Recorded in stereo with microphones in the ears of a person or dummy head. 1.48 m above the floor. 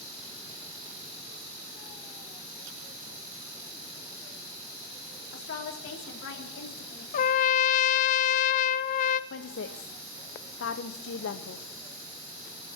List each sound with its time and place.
5.3 s a woman speaking: 85° left, 3 m
7.1 s a trumpet: 45° left (ahead or behind), 0.6 m
9.3 s a woman speaking: 70° left (ahead or behind), 1.0 m